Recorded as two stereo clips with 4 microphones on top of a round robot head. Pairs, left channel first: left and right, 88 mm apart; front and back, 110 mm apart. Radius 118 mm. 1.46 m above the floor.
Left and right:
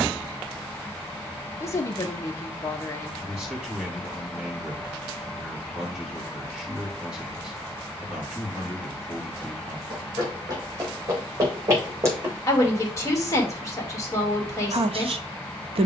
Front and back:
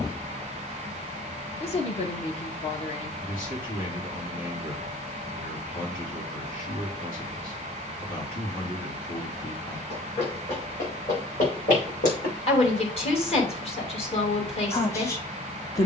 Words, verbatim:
Is anybody making bothering? It is situated on land grant, where it plunges over a sheer precipice, about two hundred forty feet high. I wouldn't give two cents for such a slow old place as this.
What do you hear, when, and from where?
1.6 s a woman speaking: 30° left, 1.2 m
3.2 s a man speaking: 5° right, 3 m
9.9 s running footsteps: 45° right, 3.5 m; by 12.3 s 30° right, 5.5 m
12.5 s a woman speaking: 35° left, 2.5 m
14.7 s a woman speaking: 70° right, 0.8 m